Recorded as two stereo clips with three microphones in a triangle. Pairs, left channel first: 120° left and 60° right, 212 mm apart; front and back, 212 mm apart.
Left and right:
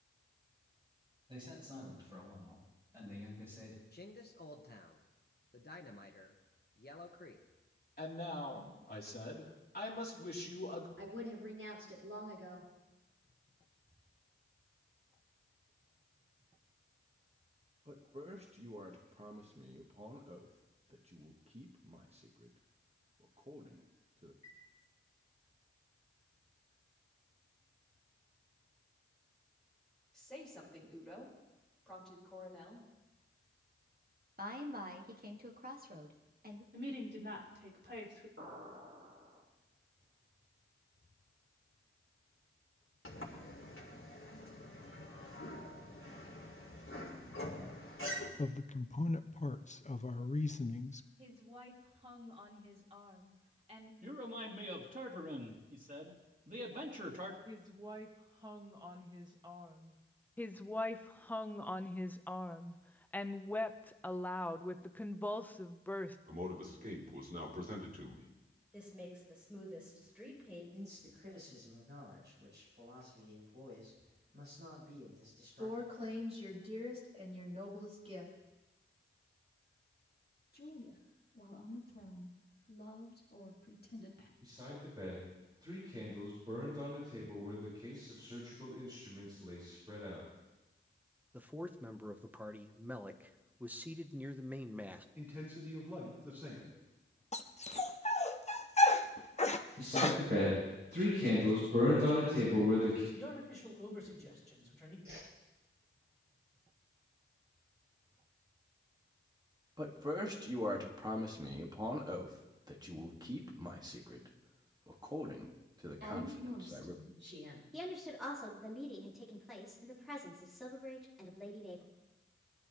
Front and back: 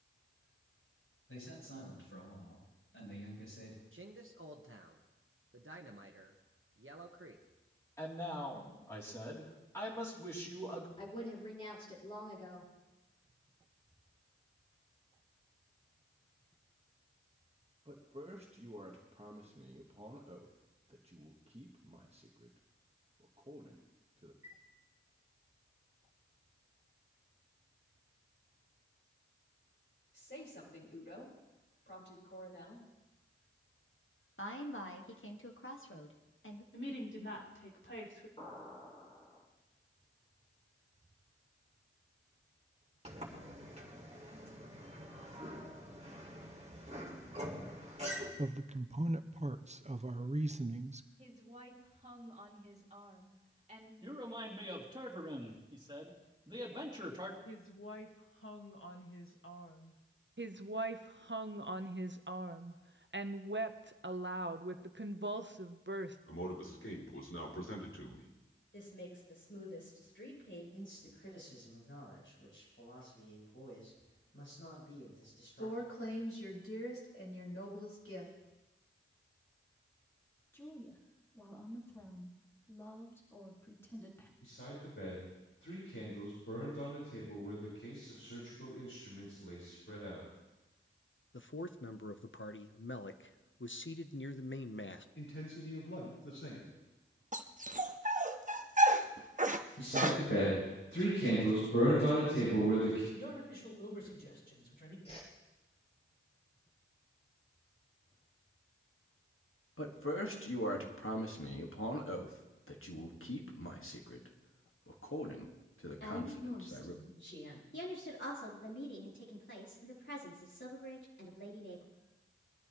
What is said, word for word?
They sat silent for a while, and Mayanka said, Chingus Old Town, the Dynamiter, Yellow Creek. And now, I said, I must wish you a... I would have renounced it long ago. But first you are to promise me upon oath that you will keep my secret according to the... Say something, Udo, prompted Coronel. By and by he came to a crossroad, and... The meeting did not take place with... of the component parts of our reasonings. His wife hung on his arm, and... You remind me of Tartarin, he said. The adventure Tart... His wife hung on his arm. His wife hung on his arm, and wept aloud with the convulsive burst. The mode of escape was now presented to me. This makes the smoothest street paved. Hence the criticism of knowledge, which philosophy employs, must not be of this destructive... Thor claims your dearest and your noblest gift. Julia, while on the throne, loved or pretended... Beside the bed, three candles burned on the table where the case of surgical instruments lay spread out. The fourth member of the party, Melik, was seated near the main mast. Intensity of light the same. Beside the bed, three candles burned on a table where the... The artificial over-suggestions which are needed... But first you are to promise me upon oath that you will keep my secret according to the confidence I wrote. He understood also that the meeting had taken place in the presence of Silverbridge and of Lady Mabel.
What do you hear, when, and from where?
1.3 s a man speaking: 5° left, 9 m; by 3.8 s 20° left, 8.5 m
3.9 s a man speaking: 160° left, 1.2 m
8.0 s a man speaking: 75° left, 3 m
11.0 s a woman speaking: 65° right, 4.5 m
17.9 s a man speaking: 120° right, 1.2 m
24.4 s a chime: 100° right, 4.5 m
30.1 s a woman speaking: 30° left, 4.5 m
34.4 s a woman speaking: 15° right, 1.7 m
36.7 s a woman speaking: 25° right, 3 m
38.4 s an explosion: 65° right, 5.5 m
43.0 s a sliding door: 120° left, 2 m
48.4 s a man speaking: 145° left, 0.7 m
51.2 s a woman speaking: 125° right, 2.5 m
54.0 s a man speaking: 110° right, 2.5 m
57.5 s a woman speaking: 10° left, 1.7 m
60.4 s a woman speaking: 160° right, 0.8 m
66.3 s a man speaking: 15° right, 3 m
68.7 s a woman speaking: 25° left, 6.5 m
70.7 s a man speaking: 25° right, 6.5 m
75.6 s a woman speaking: straight ahead, 4.5 m
80.5 s a woman speaking: 80° left, 2 m
84.4 s a man speaking: 10° left, 4.5 m
91.3 s a man speaking: 20° left, 0.8 m
95.2 s a man speaking: 20° left, 5 m
97.3 s a dog barking: 160° left, 0.7 m
99.8 s a man speaking: 20° right, 7.5 m
103.1 s a man speaking: 35° left, 6 m
105.0 s a whoosh: 60° right, 6 m
109.8 s a man speaking: 10° left, 1.8 m
116.0 s a woman speaking: 30° right, 5.5 m
117.7 s a woman speaking: 30° left, 3.5 m